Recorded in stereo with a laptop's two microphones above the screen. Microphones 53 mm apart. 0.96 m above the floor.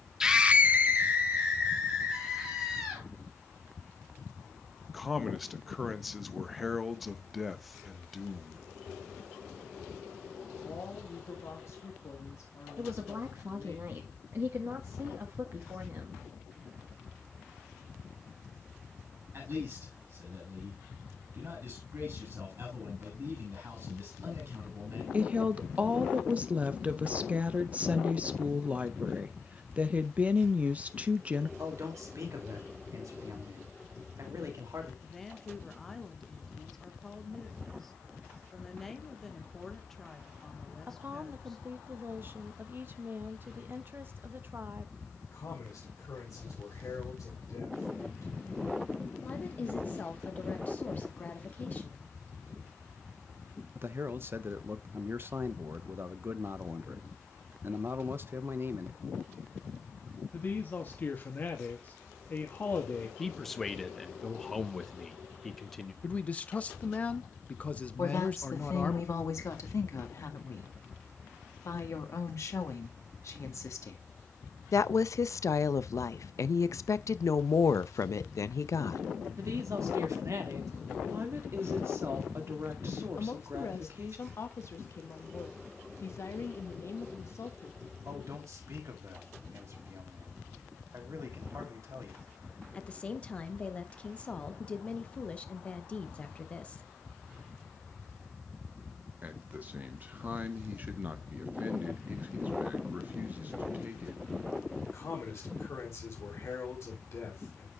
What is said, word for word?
Commonest occurrences were heralds of death and doom. All Librivox recordings are... It was a black, foggy night, and he could not see a foot before him. At least, said Edley, do not disgrace yourself, Ethelwyn, by leaving the house in this unaccountable manner. It held all that was left of a scattered Sunday school library that had been in use two generations. Oh, don't speak of that, answered the young lady. I really can hardly... Vancouver Island Indians are called Newtons, from the name of an important tribe upon the west Upon coast. The complete devotion of each man to the interest of the tribe. Commonest occurrences were heralds of death and doom. Private is itself a direct source of gratification. The herald said that it looked a mere signboard without a good motto under it, and the motto must have my name in it. To these austere fanatics, a holiday... Be persuaded and go home with me, he continued. Should we distrust the man because his well, manners are not our... Well, that's the thing we've always got to think of, haven't we? By your own showing, she insisted. That was his style of life, and he expected no more from it than he got. To these austere fanatics, private is itself a direct source Amongst of gratification. Rest, some officers came on board, desiring in the name of the Sultan... Oh, don't speak of that, answered the young man. I really can hardly tell you. At the same time, they left King Saul, who did many foolish and bad deeds after this. At the same time, he should not be offended if his bank refuses to take it. Commonest occurrences were heralds of death and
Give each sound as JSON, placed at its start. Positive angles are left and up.
{"t": 0.2, "sound": "a scream", "side_deg": -10, "distance_m": 0.6}
{"t": 4.8, "sound": "a man speaking", "side_deg": -5, "distance_m": 0.6}
{"t": 10.6, "sound": "a woman speaking", "side_deg": 60, "distance_m": 1.6}
{"t": 12.8, "sound": "a woman speaking", "side_deg": -50, "distance_m": 1.3}
{"t": 19.3, "sound": "a man speaking", "side_deg": -50, "distance_m": 6.0}
{"t": 25.1, "sound": "a woman speaking", "side_deg": -25, "distance_m": 0.6}
{"t": 31.6, "sound": "a man speaking", "side_deg": -75, "distance_m": 2.5}
{"t": 35.0, "sound": "a woman speaking", "side_deg": 5, "distance_m": 1.1}
{"t": 40.9, "sound": "a woman speaking", "side_deg": -40, "distance_m": 0.7}
{"t": 45.2, "sound": "a man speaking", "side_deg": 85, "distance_m": 3.5}
{"t": 49.2, "sound": "a woman speaking", "side_deg": 30, "distance_m": 1.1}
{"t": 53.8, "sound": "a man speaking", "side_deg": -45, "distance_m": 0.5}
{"t": 60.3, "sound": "a man speaking", "side_deg": 35, "distance_m": 1.4}
{"t": 63.2, "sound": "a man speaking", "side_deg": 5, "distance_m": 0.9}
{"t": 66.0, "sound": "a man speaking", "side_deg": 25, "distance_m": 0.6}
{"t": 68.0, "sound": "a woman speaking", "side_deg": 65, "distance_m": 1.7}
{"t": 74.7, "sound": "a woman speaking", "side_deg": 70, "distance_m": 0.5}
{"t": 79.4, "sound": "a man speaking", "side_deg": -70, "distance_m": 1.9}
{"t": 81.1, "sound": "a woman speaking", "side_deg": -55, "distance_m": 1.8}
{"t": 83.2, "sound": "a woman speaking", "side_deg": 55, "distance_m": 1.5}
{"t": 88.0, "sound": "a man speaking", "side_deg": -70, "distance_m": 3.0}
{"t": 92.7, "sound": "a woman speaking", "side_deg": 20, "distance_m": 0.8}
{"t": 99.2, "sound": "a man speaking", "side_deg": -35, "distance_m": 0.7}
{"t": 104.8, "sound": "a man speaking", "side_deg": 50, "distance_m": 3.0}